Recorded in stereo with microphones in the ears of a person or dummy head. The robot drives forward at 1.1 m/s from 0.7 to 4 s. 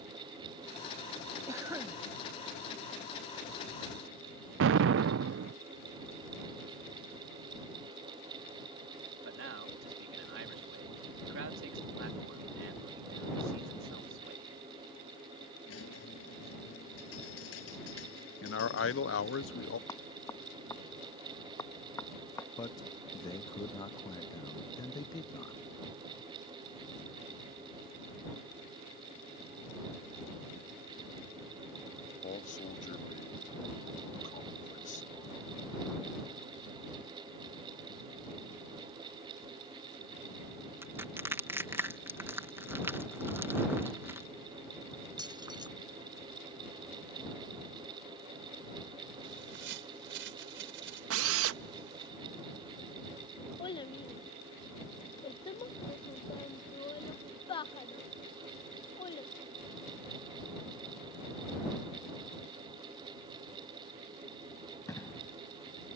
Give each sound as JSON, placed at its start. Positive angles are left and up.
{"t": 1.5, "sound": "a cough", "side_deg": -20}
{"t": 4.6, "sound": "an explosion", "side_deg": -75}
{"t": 9.2, "sound": "a man speaking", "side_deg": -80}
{"t": 15.7, "sound": "a squeak", "side_deg": 75}
{"t": 18.4, "sound": "a man speaking", "side_deg": 65}
{"t": 19.9, "sound": "knocking", "side_deg": 15}
{"t": 22.6, "sound": "a man speaking", "side_deg": 20}
{"t": 32.2, "sound": "a man speaking", "side_deg": 40}
{"t": 40.8, "sound": "crushing", "side_deg": -10}
{"t": 45.2, "sound": "keys jangling", "side_deg": -20}
{"t": 49.2, "sound": "a bird", "side_deg": -75}
{"t": 51.1, "sound": "a drill", "side_deg": -80}
{"t": 53.6, "sound": "a child speaking", "side_deg": 30}
{"t": 64.9, "sound": "an explosion", "side_deg": 20}